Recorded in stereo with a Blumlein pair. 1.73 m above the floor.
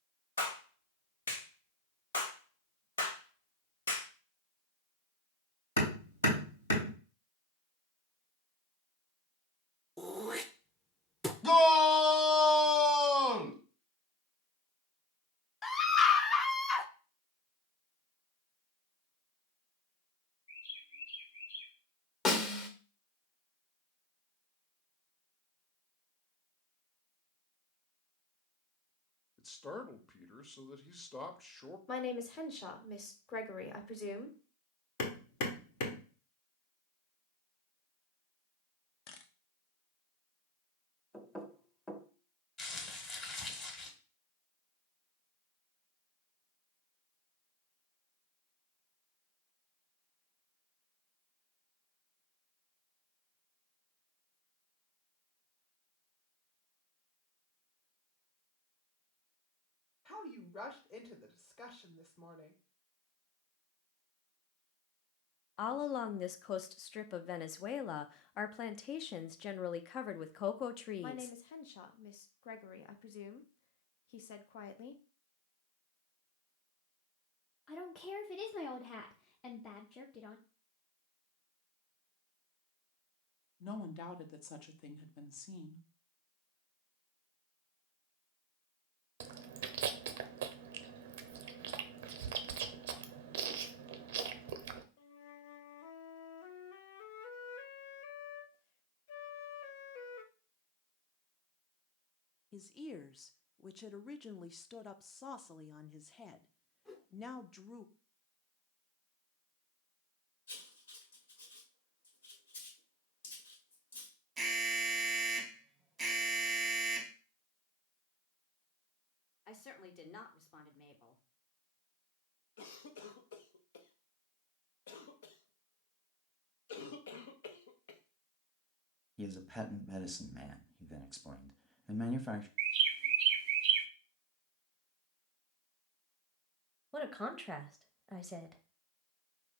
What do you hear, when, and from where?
0.4 s a clap: 70° left, 1.4 m
5.8 s hammering: 70° left, 1.7 m
10.0 s throat clearing: straight ahead, 0.7 m
11.4 s a shout: 15° left, 1.5 m
15.6 s a scream: 15° left, 0.7 m
20.5 s a bird: 65° left, 1.6 m
22.2 s a snare drum: 25° left, 1.3 m
29.4 s a man speaking: 10° left, 1.0 m
31.9 s a woman speaking: 30° left, 1.3 m
35.0 s hammering: 50° left, 1.3 m
39.1 s a camera shutter: 40° left, 0.8 m
41.1 s knocking: straight ahead, 0.9 m
42.6 s crumpling: 25° left, 1.4 m
60.0 s a woman speaking: 20° left, 1.3 m
65.6 s a woman speaking: 35° left, 0.6 m
71.0 s a woman speaking: 50° left, 0.7 m
77.7 s a woman speaking: 20° left, 0.8 m
83.6 s a woman speaking: 40° left, 1.0 m
89.2 s chewing: 55° right, 0.6 m
95.0 s a flute: 50° left, 0.6 m
102.5 s a woman speaking: 15° left, 0.6 m
106.8 s a whoosh: 5° left, 1.3 m
110.5 s writing: 65° left, 1.5 m
114.4 s an alarm: 15° right, 0.9 m
119.5 s a woman speaking: 30° left, 1.2 m
122.6 s a cough: 60° left, 0.9 m
129.2 s a man speaking: straight ahead, 1.0 m
132.6 s a bird: 40° right, 0.5 m
136.9 s a woman speaking: straight ahead, 1.0 m